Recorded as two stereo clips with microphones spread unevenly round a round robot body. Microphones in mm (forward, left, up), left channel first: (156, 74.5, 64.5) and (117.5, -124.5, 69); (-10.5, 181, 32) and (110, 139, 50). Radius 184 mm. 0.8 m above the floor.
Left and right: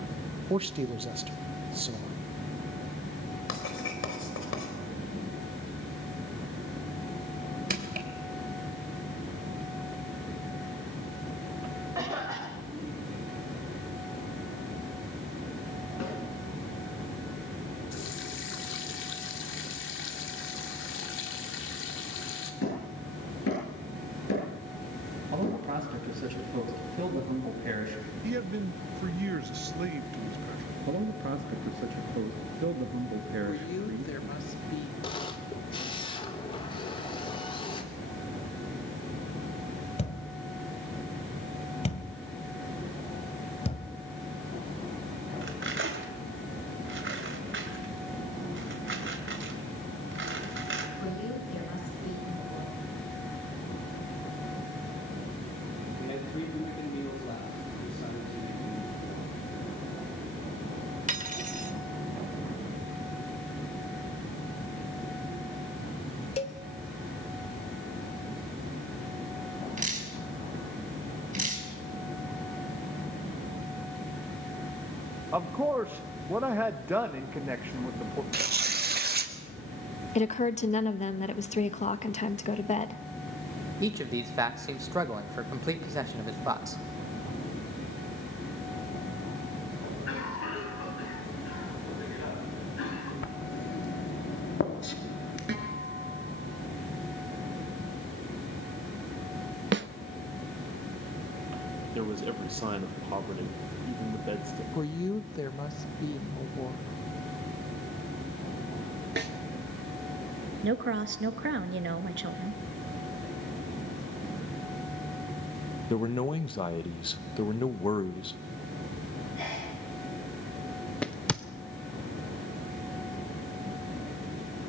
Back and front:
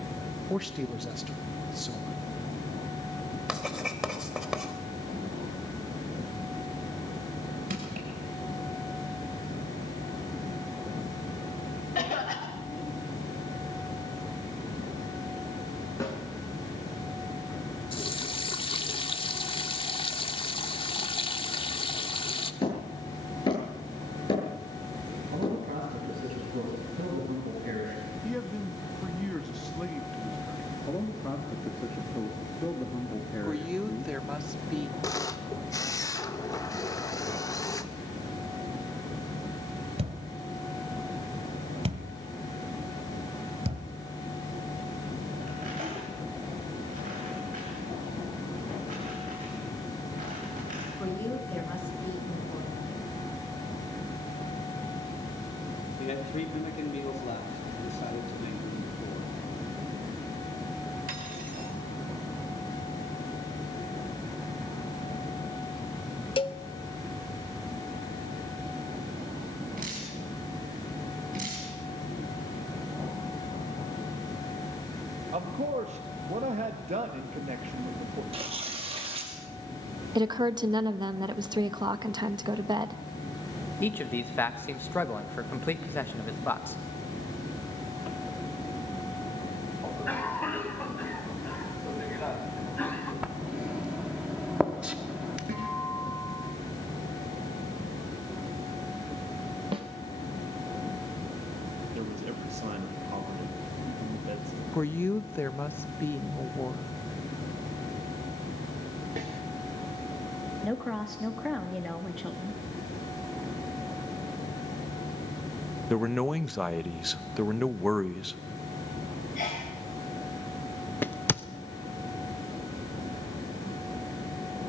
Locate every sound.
0.5 s a man speaking: 120° right, 0.9 m
3.5 s writing: 65° left, 4 m
7.7 s crushing: 55° right, 3 m
11.9 s a cough: straight behind, 4 m
16.0 s a snare drum: 95° left, 8 m
17.9 s a running tap: 115° left, 1.6 m
22.6 s hammering: 110° left, 10 m
25.3 s a man speaking: 55° right, 7.5 m
28.2 s a man speaking: 115° right, 0.8 m
30.9 s a man speaking: 125° right, 1.1 m
33.4 s a woman speaking: 65° left, 2.0 m
35.0 s a camera shutter: 130° left, 1.2 m
40.0 s a thud: 20° left, 2 m
45.4 s cutlery clinking: 75° right, 2.5 m
51.0 s a woman speaking: 90° left, 8.5 m
56.0 s a man speaking: 145° left, 2.5 m
61.1 s cutlery clinking: 50° right, 2 m
66.4 s a cowbell: 135° left, 1.1 m
69.8 s dripping: 50° right, 5.5 m
75.3 s a man speaking: 20° right, 1.2 m
78.3 s tearing paper: 70° right, 1.8 m
80.2 s a woman speaking: 35° left, 1.3 m
83.8 s a man speaking: 160° right, 1.0 m
89.8 s a cough: 85° left, 5.5 m
93.2 s writing: 65° left, 2.5 m
95.5 s a guitar: 65° right, 5 m
99.7 s a snare drum: 80° right, 1.0 m
102.0 s a man speaking: 45° right, 1.4 m
104.7 s a woman speaking: 125° left, 0.5 m
109.2 s a snare drum: 65° right, 2 m
110.6 s a woman speaking: 115° right, 1.2 m
115.9 s a man speaking: 85° left, 0.9 m
119.3 s a sneeze: 160° left, 4.5 m
121.0 s a crack: 150° left, 0.8 m